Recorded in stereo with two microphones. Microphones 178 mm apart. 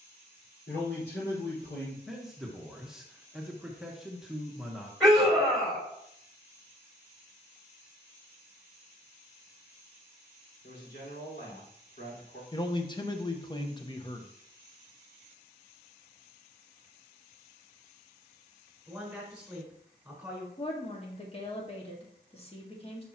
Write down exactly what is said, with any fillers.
It only timidly claimed his divorce as a protection to monarchical. There was a general laugh throughout the court. It only timidly claimed to be heard. Go on back to sleep. I'll call you. Toward morning the gale abated. The sea became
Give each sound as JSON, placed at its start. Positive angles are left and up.
{"t": 0.7, "sound": "a man speaking", "side_deg": 75, "distance_m": 4.0}
{"t": 2.1, "sound": "a man speaking", "side_deg": -5, "distance_m": 1.1}
{"t": 5.0, "sound": "a scream", "side_deg": 0, "distance_m": 3.5}
{"t": 10.6, "sound": "a man speaking", "side_deg": 65, "distance_m": 4.0}
{"t": 12.5, "sound": "a man speaking", "side_deg": 25, "distance_m": 1.0}
{"t": 18.9, "sound": "a man speaking", "side_deg": -5, "distance_m": 4.0}
{"t": 20.6, "sound": "a woman speaking", "side_deg": 35, "distance_m": 1.9}